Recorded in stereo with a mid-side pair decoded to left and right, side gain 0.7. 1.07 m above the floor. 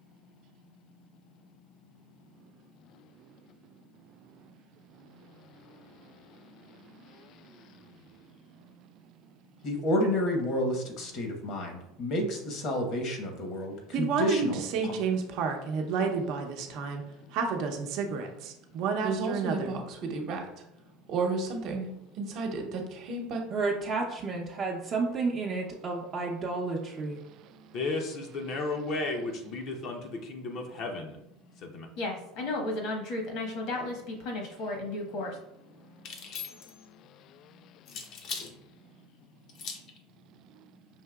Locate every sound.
9.6 s a man speaking: 55° left, 1.0 m
13.9 s a woman speaking: 65° right, 0.7 m
19.0 s a woman speaking: 55° right, 0.9 m
23.5 s a woman speaking: 40° right, 0.6 m
27.7 s a man speaking: 55° left, 0.6 m
32.0 s a woman speaking: 65° left, 1.2 m
36.0 s keys jangling: 55° left, 0.6 m